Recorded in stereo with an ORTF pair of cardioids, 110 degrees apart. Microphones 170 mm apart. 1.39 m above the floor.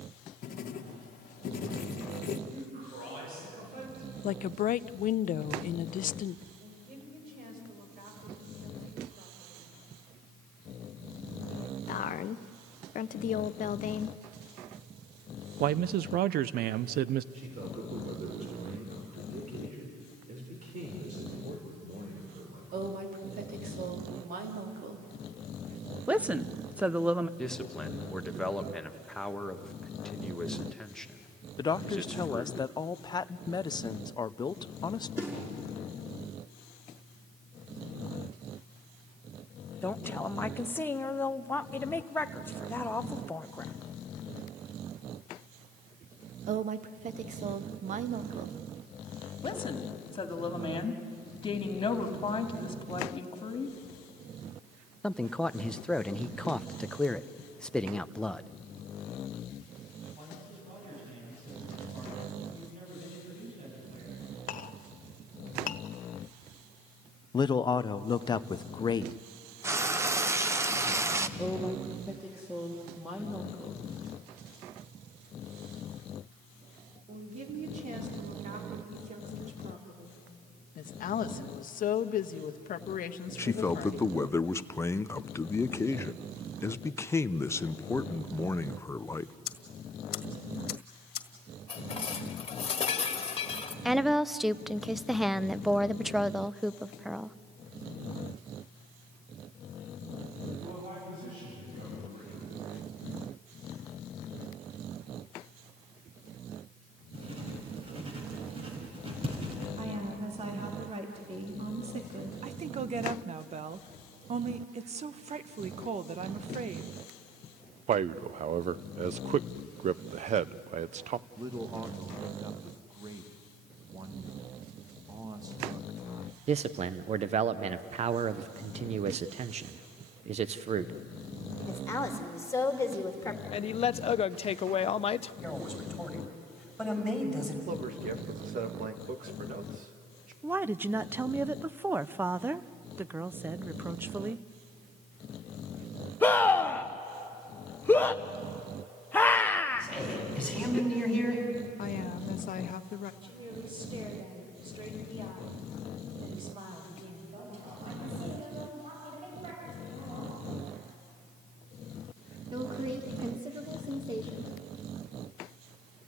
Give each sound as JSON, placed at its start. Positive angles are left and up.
{"t": 0.4, "sound": "writing", "azimuth_deg": 55, "distance_m": 1.6}
{"t": 2.5, "sound": "a man speaking", "azimuth_deg": -60, "distance_m": 7.5}
{"t": 4.2, "sound": "a woman speaking", "azimuth_deg": 50, "distance_m": 0.6}
{"t": 6.6, "sound": "a woman speaking", "azimuth_deg": -60, "distance_m": 6.0}
{"t": 11.9, "sound": "a woman speaking", "azimuth_deg": 55, "distance_m": 1.0}
{"t": 15.6, "sound": "a man speaking", "azimuth_deg": -60, "distance_m": 0.5}
{"t": 17.3, "sound": "a man speaking", "azimuth_deg": -45, "distance_m": 4.0}
{"t": 22.7, "sound": "a woman speaking", "azimuth_deg": -60, "distance_m": 3.5}
{"t": 26.1, "sound": "a woman speaking", "azimuth_deg": -10, "distance_m": 0.9}
{"t": 27.4, "sound": "a man speaking", "azimuth_deg": 5, "distance_m": 1.5}
{"t": 31.6, "sound": "a woman speaking", "azimuth_deg": 25, "distance_m": 0.6}
{"t": 35.2, "sound": "a snare drum", "azimuth_deg": -10, "distance_m": 6.0}
{"t": 39.8, "sound": "a woman speaking", "azimuth_deg": 10, "distance_m": 1.2}
{"t": 46.5, "sound": "a woman speaking", "azimuth_deg": -45, "distance_m": 0.8}
{"t": 49.4, "sound": "a woman speaking", "azimuth_deg": 30, "distance_m": 2.5}
{"t": 55.0, "sound": "a man speaking", "azimuth_deg": 5, "distance_m": 0.8}
{"t": 60.1, "sound": "a man speaking", "azimuth_deg": -45, "distance_m": 9.5}
{"t": 64.5, "sound": "a clink", "azimuth_deg": 55, "distance_m": 1.1}
{"t": 67.3, "sound": "a man speaking", "azimuth_deg": 25, "distance_m": 0.7}
{"t": 69.6, "sound": "frying", "azimuth_deg": -15, "distance_m": 0.9}
{"t": 71.4, "sound": "a woman speaking", "azimuth_deg": -5, "distance_m": 2.5}
{"t": 77.1, "sound": "a woman speaking", "azimuth_deg": -45, "distance_m": 4.5}
{"t": 80.8, "sound": "a woman speaking", "azimuth_deg": 55, "distance_m": 1.3}
{"t": 83.4, "sound": "a man speaking", "azimuth_deg": 15, "distance_m": 0.7}
{"t": 89.5, "sound": "ticking", "azimuth_deg": 70, "distance_m": 1.8}
{"t": 91.7, "sound": "dishes clattering", "azimuth_deg": 35, "distance_m": 2.5}
{"t": 93.8, "sound": "a woman speaking", "azimuth_deg": 0, "distance_m": 0.6}
{"t": 100.6, "sound": "a man speaking", "azimuth_deg": -50, "distance_m": 9.5}
{"t": 107.1, "sound": "writing", "azimuth_deg": -35, "distance_m": 5.0}
{"t": 109.8, "sound": "a woman speaking", "azimuth_deg": -40, "distance_m": 2.5}
{"t": 112.4, "sound": "a woman speaking", "azimuth_deg": -40, "distance_m": 1.4}
{"t": 117.9, "sound": "a man speaking", "azimuth_deg": -45, "distance_m": 0.7}
{"t": 121.4, "sound": "a man speaking", "azimuth_deg": -20, "distance_m": 1.6}
{"t": 126.5, "sound": "a man speaking", "azimuth_deg": -40, "distance_m": 0.8}
{"t": 131.7, "sound": "a woman speaking", "azimuth_deg": 15, "distance_m": 3.0}
{"t": 133.5, "sound": "a man speaking", "azimuth_deg": 35, "distance_m": 0.7}
{"t": 135.4, "sound": "a man speaking", "azimuth_deg": 0, "distance_m": 6.0}
{"t": 137.7, "sound": "a man speaking", "azimuth_deg": -50, "distance_m": 2.0}
{"t": 140.4, "sound": "a woman speaking", "azimuth_deg": -15, "distance_m": 0.7}
{"t": 146.2, "sound": "a scream", "azimuth_deg": 10, "distance_m": 0.7}
{"t": 149.8, "sound": "a man speaking", "azimuth_deg": 0, "distance_m": 6.0}
{"t": 151.8, "sound": "a woman speaking", "azimuth_deg": 55, "distance_m": 1.4}
{"t": 153.2, "sound": "a woman speaking", "azimuth_deg": -30, "distance_m": 5.0}
{"t": 157.3, "sound": "a woman speaking", "azimuth_deg": -40, "distance_m": 7.5}
{"t": 162.5, "sound": "a woman speaking", "azimuth_deg": -25, "distance_m": 2.0}